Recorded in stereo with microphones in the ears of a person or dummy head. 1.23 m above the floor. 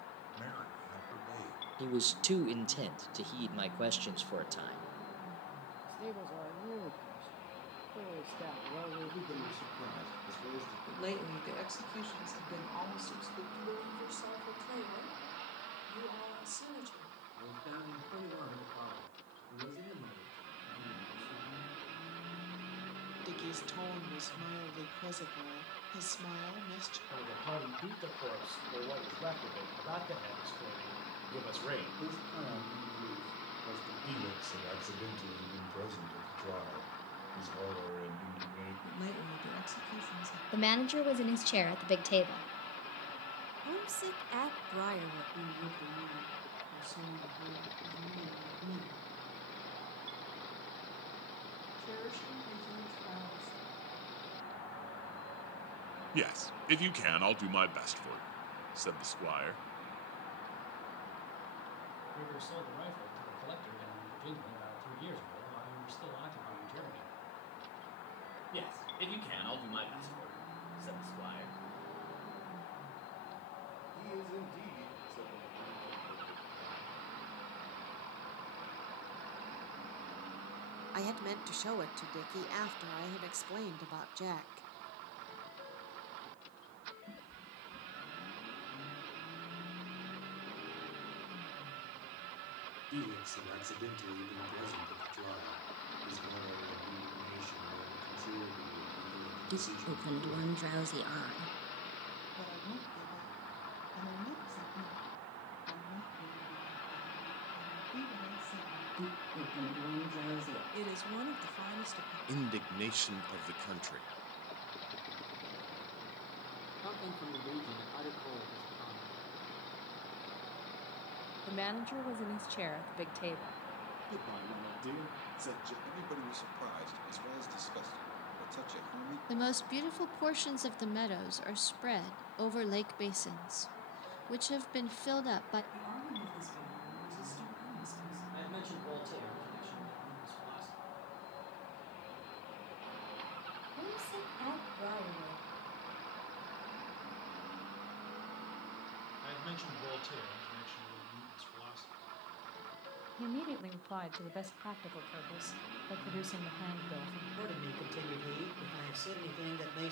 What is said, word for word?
He was too intent to heed my questions for a time. Stables are really clearly staffed. Well, we've been surprised. Lately, the executions have been almost exclusively for self-proclaiming. You are a senator. I was down in twenty-one in college. He was in the money. Dickie's tone was mildly quizzical. His smile mischievous. How the party beat the corpse, or what was left of it, about the head exploding. Give us rain. His plan was the Felix had accidentally been present at the trial. His horror and indignation. Lately, the executions. The manager was in his chair at the big table. Homesick at Briarwood in Woodland. Or so you heard of me like me. Cherishing prisoner trials. Yes, if you can, I'll do my best for you, said the squire. River sold the rifle to the collector down in Virginia about three years ago while we were still occupying Germany. Yes, if you can, I'll do my best for you, said the squire. He is indeed, said the I had meant to show it to Dickie after I had explained about Jack. Felix had accidentally been present at the trial. His horror and indignation were considerably the decision. He opened one drowsy eye. But I won't give up. And I meant something. I'm not going to be like that. And I think I said he opened one drowsy eye. It is one of the finest of indignation of the country. Something from the region article is common. The manager was in his chair at the big table. Goodbye, my dear, said everybody was surprised as well as disgusted by such a homely... The most beautiful portions of the meadows are spread over lake basins, which have been filled up by... The argument of this family was a stupendous piece. I have mentioned Voltaire in connection with his philosophy. Homesick at Briarwood. I have mentioned Voltaire in connection with He immediately replied to the best practical purpose by producing the handbill. Pardon me, continued he, if I have said anything that may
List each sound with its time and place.
0.3 s a man speaking: 20° left (ahead or behind), 3.5 m
1.8 s a man speaking: 40° right (ahead or behind), 0.7 m
5.8 s a man speaking: 10° right (ahead or behind), 0.7 m
9.0 s a man speaking: 25° left (ahead or behind), 9.5 m
10.9 s a woman speaking: centre (ahead or behind), 4 m
13.5 s a woman speaking: 65° right (ahead or behind), 3.5 m
17.4 s a man speaking: 70° right (ahead or behind), 2.5 m
23.2 s a woman speaking: 35° right (ahead or behind), 1.8 m
27.1 s a man speaking: 5° right (ahead or behind), 4.5 m
32.0 s a man speaking: 20° right (ahead or behind), 3.5 m
34.0 s a man speaking: centre (ahead or behind), 5 m
38.8 s a woman speaking: 65° left (ahead or behind), 1.3 m
40.5 s a woman speaking: 45° left (ahead or behind), 0.8 m
43.6 s a woman speaking: 65° right (ahead or behind), 0.7 m
45.3 s a woman speaking: 75° right (ahead or behind), 1.8 m
51.8 s a woman speaking: 15° left (ahead or behind), 5 m
56.1 s a man speaking: 65° right (ahead or behind), 0.5 m
62.1 s a man speaking: 40° left (ahead or behind), 6.5 m
68.5 s a man speaking: 15° left (ahead or behind), 4.5 m
74.0 s a man speaking: 50° left (ahead or behind), 3.5 m
80.9 s a woman speaking: 55° right (ahead or behind), 0.7 m
87.1 s a cat meowing: 25° right (ahead or behind), 9.5 m
92.9 s a man speaking: 75° right (ahead or behind), 3 m
99.5 s a woman speaking: 60° right (ahead or behind), 0.7 m
102.4 s a woman speaking: 35° left (ahead or behind), 1.9 m
109.0 s a woman speaking: 20° right (ahead or behind), 1.8 m
110.7 s a woman speaking: 55° right (ahead or behind), 0.9 m
112.3 s a man speaking: 45° right (ahead or behind), 0.6 m
116.8 s a man speaking: 20° left (ahead or behind), 1.7 m
121.5 s a woman speaking: 15° left (ahead or behind), 0.6 m
124.1 s a man speaking: 60° right (ahead or behind), 1.2 m
125.9 s a man speaking: 60° right (ahead or behind), 1.6 m
129.3 s a woman speaking: 40° left (ahead or behind), 0.5 m
135.7 s a woman speaking: 45° right (ahead or behind), 7.5 m
138.3 s a man speaking: 25° right (ahead or behind), 3.5 m
143.8 s a woman speaking: 35° right (ahead or behind), 7 m
149.2 s a man speaking: 5° left (ahead or behind), 5 m
153.2 s a woman speaking: 5° right (ahead or behind), 1.4 m
157.4 s a man speaking: 15° right (ahead or behind), 3.5 m